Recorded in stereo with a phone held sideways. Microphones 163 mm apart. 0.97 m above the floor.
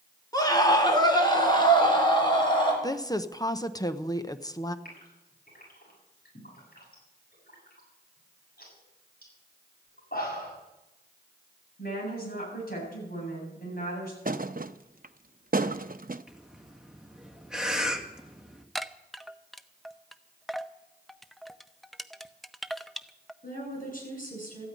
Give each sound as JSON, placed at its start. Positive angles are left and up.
{"t": 0.3, "sound": "a scream", "side_deg": 20, "distance_m": 2.5}
{"t": 2.8, "sound": "a woman speaking", "side_deg": 20, "distance_m": 0.7}
{"t": 4.8, "sound": "a gasp", "side_deg": 70, "distance_m": 7.5}
{"t": 11.8, "sound": "a woman speaking", "side_deg": 65, "distance_m": 8.5}
{"t": 14.2, "sound": "a thud", "side_deg": -55, "distance_m": 0.6}
{"t": 16.3, "sound": "breathing", "side_deg": -5, "distance_m": 1.7}
{"t": 18.8, "sound": "a chime", "side_deg": 0, "distance_m": 0.6}
{"t": 23.4, "sound": "a woman speaking", "side_deg": 55, "distance_m": 8.5}